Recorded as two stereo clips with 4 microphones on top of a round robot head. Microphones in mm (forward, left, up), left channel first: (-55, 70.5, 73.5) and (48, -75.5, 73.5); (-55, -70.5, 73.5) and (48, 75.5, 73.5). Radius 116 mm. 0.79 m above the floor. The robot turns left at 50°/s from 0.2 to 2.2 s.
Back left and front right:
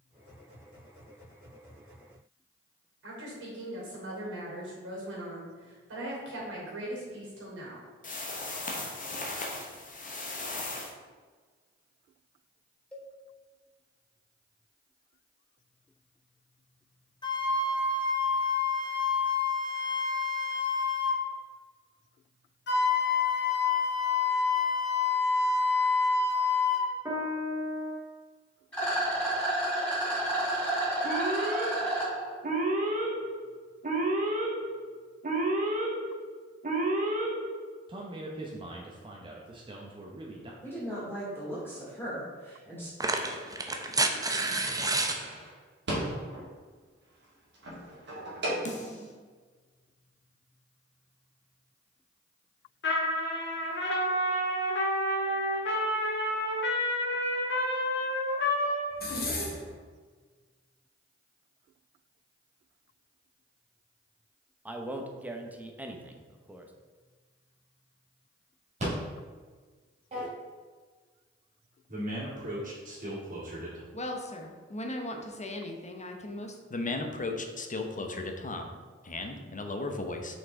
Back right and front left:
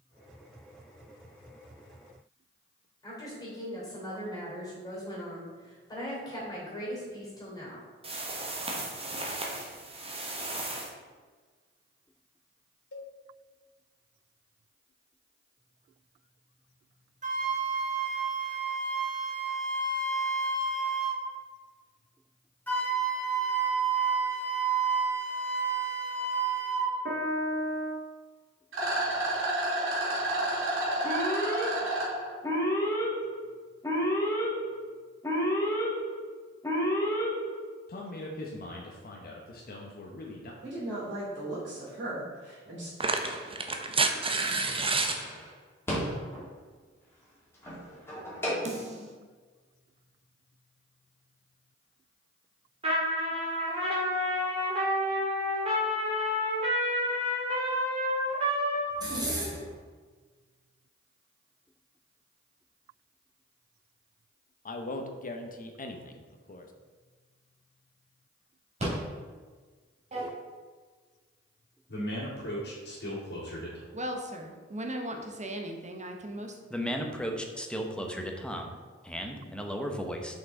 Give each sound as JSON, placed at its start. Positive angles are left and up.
{"t": 3.0, "sound": "a woman speaking", "azimuth_deg": -55, "distance_m": 3.0}
{"t": 8.0, "sound": "a whoosh", "azimuth_deg": 100, "distance_m": 1.3}
{"t": 12.9, "sound": "a cowbell", "azimuth_deg": -150, "distance_m": 0.9}
{"t": 17.2, "sound": "a flute", "azimuth_deg": 70, "distance_m": 0.9}
{"t": 22.7, "sound": "a flute", "azimuth_deg": 155, "distance_m": 2.5}
{"t": 27.1, "sound": "a piano", "azimuth_deg": 20, "distance_m": 1.0}
{"t": 28.7, "sound": "a rattle", "azimuth_deg": 40, "distance_m": 3.0}
{"t": 31.0, "sound": "an alarm", "azimuth_deg": -60, "distance_m": 1.6}
{"t": 37.9, "sound": "a man speaking", "azimuth_deg": -110, "distance_m": 0.9}
{"t": 40.6, "sound": "a woman speaking", "azimuth_deg": 45, "distance_m": 3.0}
{"t": 43.0, "sound": "tearing paper", "azimuth_deg": 10, "distance_m": 0.7}
{"t": 45.9, "sound": "a rattle", "azimuth_deg": -50, "distance_m": 2.5}
{"t": 48.6, "sound": "a snare drum", "azimuth_deg": 95, "distance_m": 1.2}
{"t": 52.8, "sound": "a trumpet", "azimuth_deg": 115, "distance_m": 1.9}
{"t": 58.9, "sound": "a zipper", "azimuth_deg": 120, "distance_m": 1.7}
{"t": 64.7, "sound": "a man speaking", "azimuth_deg": -135, "distance_m": 0.9}
{"t": 68.8, "sound": "a rattle", "azimuth_deg": 0, "distance_m": 3.0}
{"t": 70.1, "sound": "a drawer", "azimuth_deg": 0, "distance_m": 3.0}
{"t": 71.9, "sound": "a man speaking", "azimuth_deg": -100, "distance_m": 2.0}
{"t": 73.9, "sound": "a woman speaking", "azimuth_deg": 90, "distance_m": 0.9}
{"t": 76.7, "sound": "a man speaking", "azimuth_deg": 150, "distance_m": 0.8}